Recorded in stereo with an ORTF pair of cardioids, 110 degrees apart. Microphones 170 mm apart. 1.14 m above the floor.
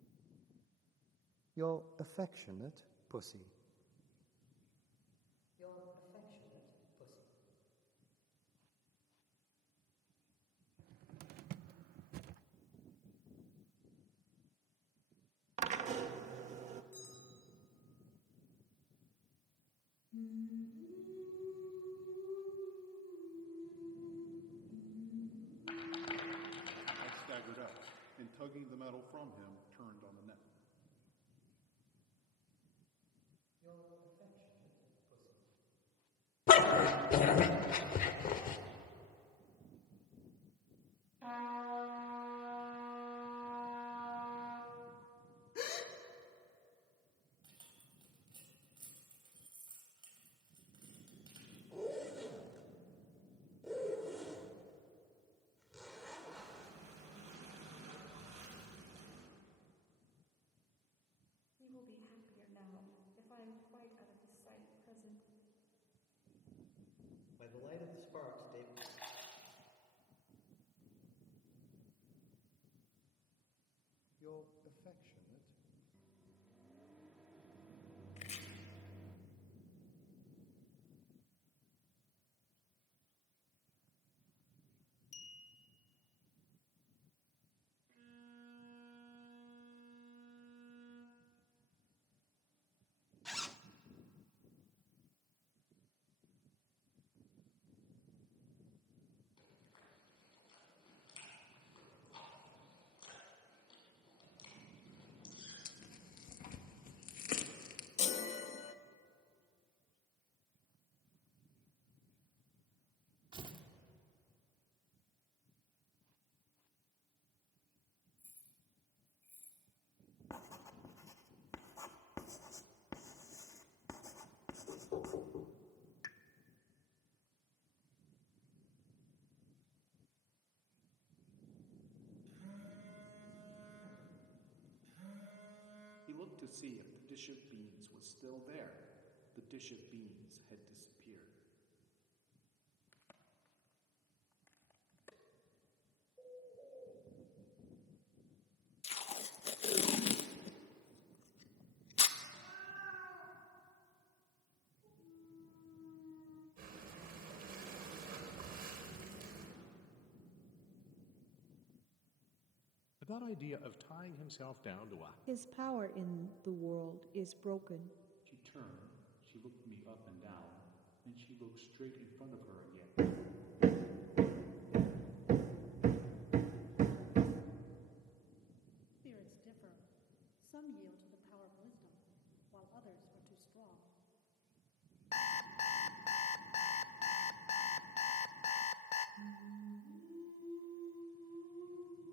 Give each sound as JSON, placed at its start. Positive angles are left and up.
{"t": 1.6, "sound": "a man speaking", "azimuth_deg": -20, "distance_m": 0.5}
{"t": 5.6, "sound": "a man speaking", "azimuth_deg": 65, "distance_m": 5.5}
{"t": 10.8, "sound": "a cupboard door", "azimuth_deg": -65, "distance_m": 0.5}
{"t": 15.6, "sound": "a drill", "azimuth_deg": -45, "distance_m": 1.4}
{"t": 16.9, "sound": "a bell", "azimuth_deg": 10, "distance_m": 9.5}
{"t": 20.1, "sound": "singing", "azimuth_deg": 65, "distance_m": 7.5}
{"t": 25.7, "sound": "a rattle", "azimuth_deg": 30, "distance_m": 4.0}
{"t": 27.0, "sound": "a man speaking", "azimuth_deg": -50, "distance_m": 1.9}
{"t": 33.6, "sound": "a man speaking", "azimuth_deg": -55, "distance_m": 5.5}
{"t": 36.5, "sound": "a dog barking", "azimuth_deg": 60, "distance_m": 1.8}
{"t": 41.2, "sound": "a trumpet", "azimuth_deg": -10, "distance_m": 8.5}
{"t": 45.5, "sound": "a gasp", "azimuth_deg": 65, "distance_m": 1.9}
{"t": 47.4, "sound": "keys jangling", "azimuth_deg": -25, "distance_m": 5.5}
{"t": 51.7, "sound": "a zipper", "azimuth_deg": 0, "distance_m": 3.0}
{"t": 56.3, "sound": "breathing", "azimuth_deg": -40, "distance_m": 9.5}
{"t": 61.6, "sound": "a woman speaking", "azimuth_deg": 15, "distance_m": 5.5}
{"t": 67.4, "sound": "a man speaking", "azimuth_deg": 50, "distance_m": 4.0}
{"t": 68.8, "sound": "a splash", "azimuth_deg": 10, "distance_m": 5.5}
{"t": 74.2, "sound": "a man speaking", "azimuth_deg": 55, "distance_m": 1.4}
{"t": 75.9, "sound": "a microwave", "azimuth_deg": -5, "distance_m": 2.0}
{"t": 78.2, "sound": "chopping", "azimuth_deg": 45, "distance_m": 3.5}
{"t": 85.1, "sound": "a clink", "azimuth_deg": 50, "distance_m": 1.6}
{"t": 87.9, "sound": "a violin", "azimuth_deg": -55, "distance_m": 2.5}
{"t": 93.2, "sound": "a zipper", "azimuth_deg": 5, "distance_m": 0.7}
{"t": 99.4, "sound": "chewing", "azimuth_deg": 30, "distance_m": 8.5}
{"t": 105.7, "sound": "tearing paper", "azimuth_deg": 55, "distance_m": 1.7}
{"t": 108.0, "sound": "a chime", "azimuth_deg": 45, "distance_m": 1.2}
{"t": 113.3, "sound": "tearing paper", "azimuth_deg": -30, "distance_m": 2.0}
{"t": 118.2, "sound": "keys jangling", "azimuth_deg": 15, "distance_m": 6.5}
{"t": 120.3, "sound": "writing", "azimuth_deg": 20, "distance_m": 1.5}
{"t": 124.7, "sound": "knocking", "azimuth_deg": 50, "distance_m": 0.6}
{"t": 126.0, "sound": "a pop", "azimuth_deg": 25, "distance_m": 0.6}
{"t": 132.3, "sound": "a phone buzzing", "azimuth_deg": -45, "distance_m": 6.5}
{"t": 136.1, "sound": "a man speaking", "azimuth_deg": -45, "distance_m": 2.5}
{"t": 142.9, "sound": "a crack", "azimuth_deg": 15, "distance_m": 1.7}
{"t": 146.2, "sound": "a bird", "azimuth_deg": 0, "distance_m": 4.5}
{"t": 148.8, "sound": "tape being pulled", "azimuth_deg": 40, "distance_m": 1.2}
{"t": 152.2, "sound": "a cat meowing", "azimuth_deg": -50, "distance_m": 8.0}
{"t": 155.0, "sound": "a clunk", "azimuth_deg": 70, "distance_m": 1.9}
{"t": 156.6, "sound": "breathing", "azimuth_deg": -60, "distance_m": 4.5}
{"t": 163.0, "sound": "a man speaking", "azimuth_deg": 35, "distance_m": 1.0}
{"t": 165.3, "sound": "a woman speaking", "azimuth_deg": -40, "distance_m": 0.7}
{"t": 168.3, "sound": "a man speaking", "azimuth_deg": -35, "distance_m": 2.5}
{"t": 173.0, "sound": "hammering", "azimuth_deg": -45, "distance_m": 1.0}
{"t": 179.0, "sound": "a woman speaking", "azimuth_deg": 60, "distance_m": 2.0}
{"t": 185.1, "sound": "an alarm clock", "azimuth_deg": 40, "distance_m": 1.0}
{"t": 189.2, "sound": "singing", "azimuth_deg": -55, "distance_m": 5.5}